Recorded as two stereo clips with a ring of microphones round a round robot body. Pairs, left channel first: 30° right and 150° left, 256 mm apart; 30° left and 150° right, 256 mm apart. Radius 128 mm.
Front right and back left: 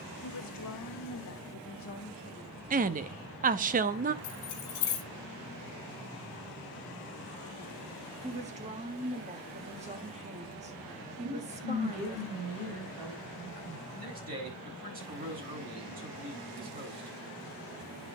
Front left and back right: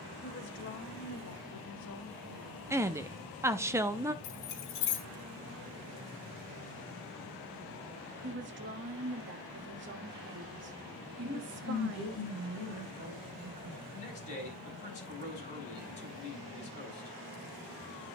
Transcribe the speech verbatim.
Andy, I shall not. He was drawing the back of his own hands. He was spying. The next day, the principal rose early and took leave of his host.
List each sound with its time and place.
0.2 s a woman speaking: 20° right, 1.3 m; by 2.6 s 15° left, 2.5 m
2.7 s a woman speaking: 140° left, 0.7 m
4.2 s keys jangling: 5° left, 3 m
8.2 s a woman speaking: 155° right, 1.5 m
11.2 s a woman speaking: 140° left, 4 m
13.9 s a man speaking: 90° left, 6 m